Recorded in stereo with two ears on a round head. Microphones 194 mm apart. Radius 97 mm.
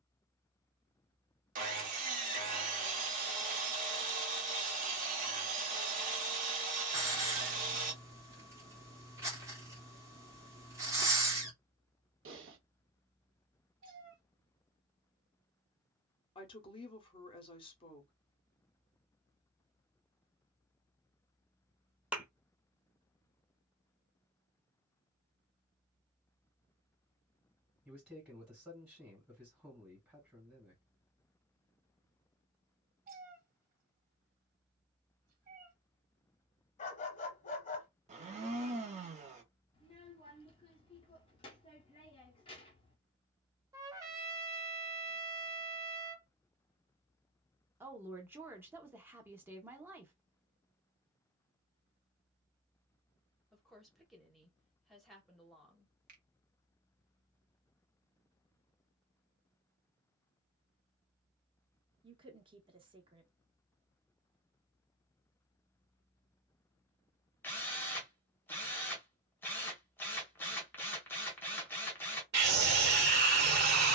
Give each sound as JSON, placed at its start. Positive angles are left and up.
{"t": 1.6, "sound": "sawing", "side_deg": -40, "distance_m": 0.8}
{"t": 6.9, "sound": "a hiss", "side_deg": -15, "distance_m": 1.1}
{"t": 12.2, "sound": "typing on a keyboard", "side_deg": -60, "distance_m": 0.6}
{"t": 13.8, "sound": "a cat meowing", "side_deg": -65, "distance_m": 1.3}
{"t": 16.4, "sound": "a woman speaking", "side_deg": 25, "distance_m": 0.8}
{"t": 22.1, "sound": "a thud", "side_deg": -5, "distance_m": 0.8}
{"t": 27.9, "sound": "a man speaking", "side_deg": -5, "distance_m": 1.5}
{"t": 33.1, "sound": "a cat meowing", "side_deg": -40, "distance_m": 1.2}
{"t": 36.8, "sound": "a dog barking", "side_deg": 35, "distance_m": 0.8}
{"t": 38.1, "sound": "a blender", "side_deg": -30, "distance_m": 0.6}
{"t": 39.7, "sound": "a child speaking", "side_deg": 25, "distance_m": 0.8}
{"t": 43.7, "sound": "a trumpet", "side_deg": -15, "distance_m": 0.6}
{"t": 47.8, "sound": "a woman speaking", "side_deg": -10, "distance_m": 0.7}
{"t": 53.5, "sound": "a woman speaking", "side_deg": 0, "distance_m": 0.9}
{"t": 56.1, "sound": "a finger snap", "side_deg": -40, "distance_m": 0.8}
{"t": 62.0, "sound": "a woman speaking", "side_deg": -25, "distance_m": 0.7}
{"t": 67.4, "sound": "a drill", "side_deg": 10, "distance_m": 0.7}
{"t": 72.3, "sound": "a scream", "side_deg": -55, "distance_m": 1.4}